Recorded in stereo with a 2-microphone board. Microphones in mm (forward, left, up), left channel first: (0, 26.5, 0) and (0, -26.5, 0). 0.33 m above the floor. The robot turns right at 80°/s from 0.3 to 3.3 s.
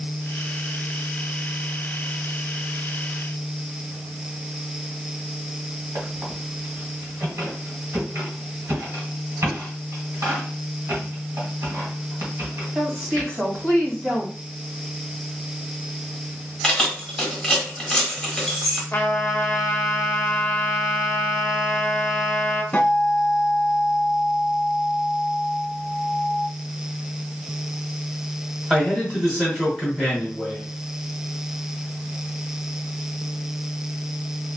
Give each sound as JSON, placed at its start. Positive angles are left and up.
{"t": 6.0, "sound": "a squeak", "side_deg": -55, "distance_m": 1.8}
{"t": 12.8, "sound": "a woman speaking", "side_deg": -45, "distance_m": 1.8}
{"t": 16.6, "sound": "keys jangling", "side_deg": 10, "distance_m": 1.1}
{"t": 18.9, "sound": "a trumpet", "side_deg": 35, "distance_m": 0.8}
{"t": 22.7, "sound": "a guitar", "side_deg": 25, "distance_m": 0.9}
{"t": 28.7, "sound": "a man speaking", "side_deg": -15, "distance_m": 1.5}